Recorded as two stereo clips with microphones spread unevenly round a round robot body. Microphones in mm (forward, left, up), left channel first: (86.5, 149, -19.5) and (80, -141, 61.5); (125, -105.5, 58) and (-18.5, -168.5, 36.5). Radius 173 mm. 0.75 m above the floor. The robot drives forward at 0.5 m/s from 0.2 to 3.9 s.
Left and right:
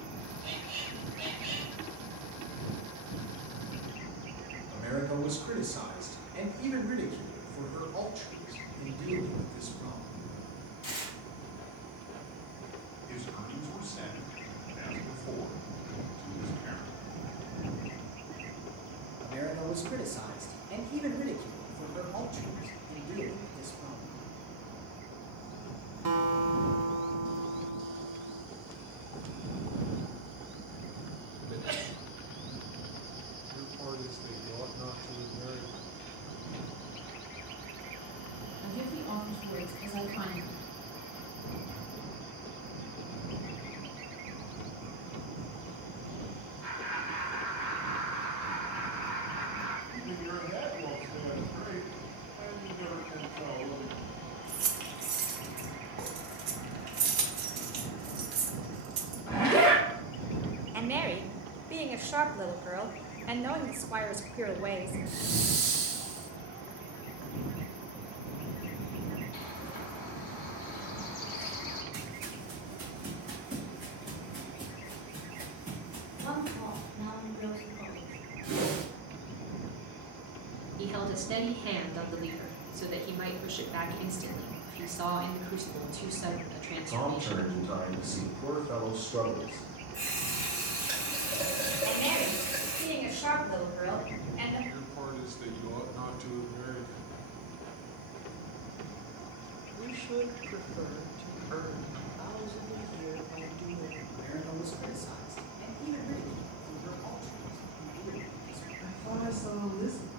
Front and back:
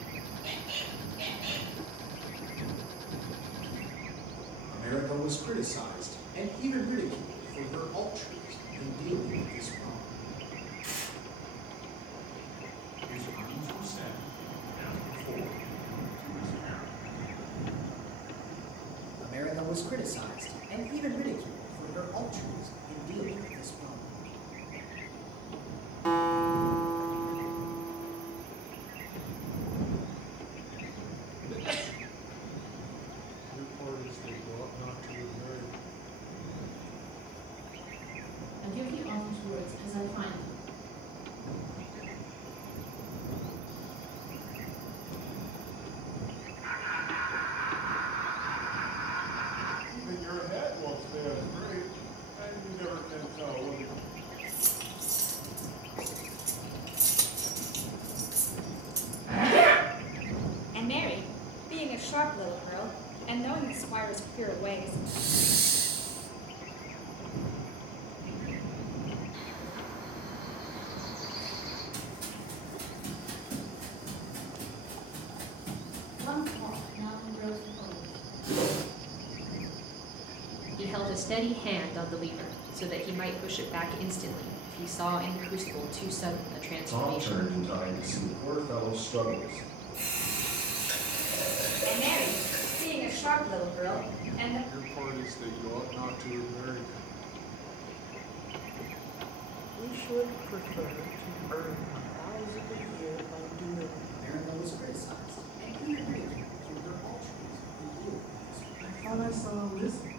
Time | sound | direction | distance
0.4 | a squeak | 130° right | 1.2 m
4.7 | a man speaking | 140° right | 2.0 m
10.8 | tearing paper | 150° left | 0.8 m
13.1 | a man speaking | 175° left | 2.5 m
19.2 | a man speaking | 150° right | 1.1 m
26.1 | a guitar | 60° right | 0.8 m
31.5 | a sneeze | 100° right | 0.6 m
33.5 | a man speaking | 5° left | 0.7 m
38.6 | a woman speaking | 175° right | 1.8 m
41.7 | an explosion | straight behind | 2.5 m
46.6 | laughter | 175° left | 1.8 m
49.9 | a man speaking | 165° right | 0.8 m
54.0 | keys jangling | 90° right | 1.1 m
59.3 | a zipper | 175° left | 1.8 m
60.7 | a woman speaking | 15° left | 0.6 m
65.1 | a hiss | 130° right | 0.7 m
69.3 | a bird | 115° left | 0.8 m
71.9 | footsteps | 140° right | 1.8 m
76.2 | a woman speaking | 145° right | 2 m
78.4 | a whoosh | 135° right | 2 m
80.8 | a woman speaking | 90° right | 0.7 m
86.9 | a man speaking | 155° right | 1.2 m
89.9 | a running tap | 170° left | 1.2 m
91.8 | a woman speaking | 165° left | 2.5 m
94.7 | a man speaking | 100° right | 1.0 m
99.8 | a woman speaking | 55° right | 0.8 m
104.1 | a man speaking | straight behind | 2.5 m
108.8 | a woman speaking | 140° left | 1.1 m